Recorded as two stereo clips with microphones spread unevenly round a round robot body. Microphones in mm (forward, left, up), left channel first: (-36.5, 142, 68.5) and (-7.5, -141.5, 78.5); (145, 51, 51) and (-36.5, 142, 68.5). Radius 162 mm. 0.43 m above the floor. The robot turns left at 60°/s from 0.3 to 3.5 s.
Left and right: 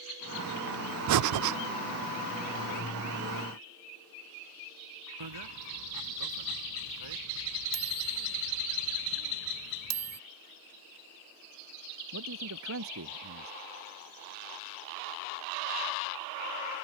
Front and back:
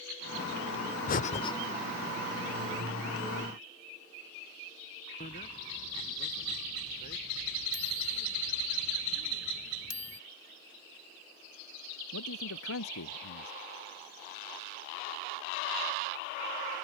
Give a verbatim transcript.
What do you think of Kerensky? I asked.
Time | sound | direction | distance
1.1 | breathing | 65° right | ?
5.2 | a bicycle bell | 90° right | ?
12.1 | a man speaking | 40° right | ?